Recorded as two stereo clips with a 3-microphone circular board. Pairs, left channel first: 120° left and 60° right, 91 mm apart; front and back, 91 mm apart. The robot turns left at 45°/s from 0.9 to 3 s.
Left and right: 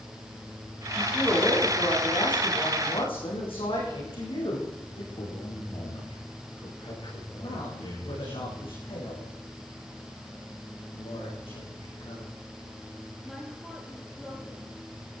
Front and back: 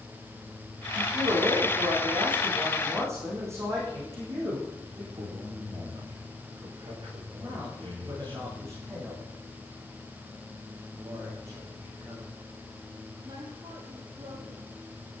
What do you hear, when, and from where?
0.9 s a man speaking: 145° right, 7 m; by 5.1 s 120° left, 7 m
5.2 s a man speaking: 140° left, 8.5 m
7.4 s a man speaking: 120° left, 8 m
13.2 s a woman speaking: 150° right, 2.5 m